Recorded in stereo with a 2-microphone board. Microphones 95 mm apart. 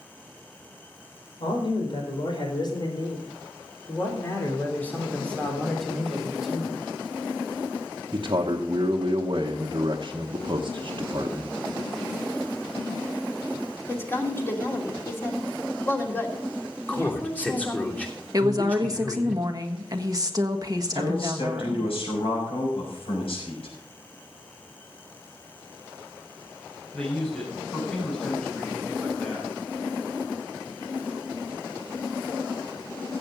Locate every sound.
1.4 s a man speaking: 60° left (ahead or behind), 4.5 m; by 6.8 s 10° right (ahead or behind), 4 m
8.1 s a man speaking: 55° right (ahead or behind), 1.0 m
13.9 s a woman speaking: 25° left (ahead or behind), 2.5 m
16.9 s a man speaking: 15° left (ahead or behind), 3 m
18.3 s a woman speaking: 40° right (ahead or behind), 1.4 m
20.9 s a man speaking: 70° left (ahead or behind), 6.5 m
26.9 s a man speaking: 5° left (ahead or behind), 9 m